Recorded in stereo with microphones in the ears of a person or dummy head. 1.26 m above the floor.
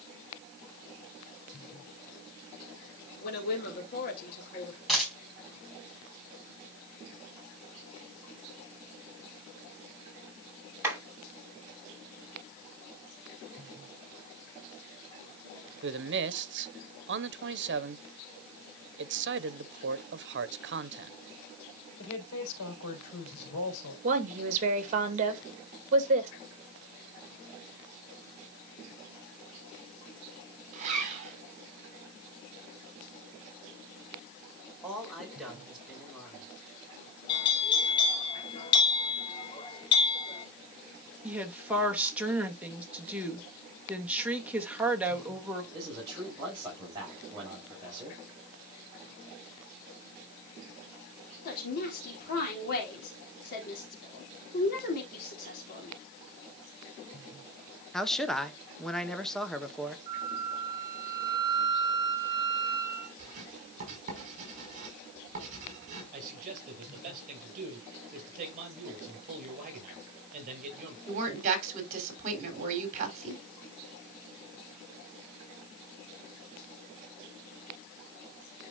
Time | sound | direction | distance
3.2 | a woman speaking | 50° left (ahead or behind) | 2 m
4.9 | a dropped coin | centre (ahead or behind) | 4 m
10.8 | a clap | 15° right (ahead or behind) | 7.5 m
15.8 | a man speaking | 55° right (ahead or behind) | 0.9 m
22.0 | a woman speaking | 90° left | 4 m
24.0 | a woman speaking | 45° right (ahead or behind) | 2 m
30.7 | a zipper | 40° right (ahead or behind) | 4.5 m
34.8 | a man speaking | centre (ahead or behind) | 5.5 m
37.3 | a bell | 30° left (ahead or behind) | 1.5 m
41.2 | a woman speaking | 10° right (ahead or behind) | 2.0 m
45.7 | a man speaking | 20° right (ahead or behind) | 6.5 m
51.5 | a woman speaking | 50° left (ahead or behind) | 2.5 m
57.9 | a man speaking | centre (ahead or behind) | 0.9 m
60.1 | a flute | 20° right (ahead or behind) | 3 m
63.2 | writing | 40° right (ahead or behind) | 5 m
66.1 | a man speaking | 45° right (ahead or behind) | 6 m
71.1 | a woman speaking | 40° right (ahead or behind) | 3.5 m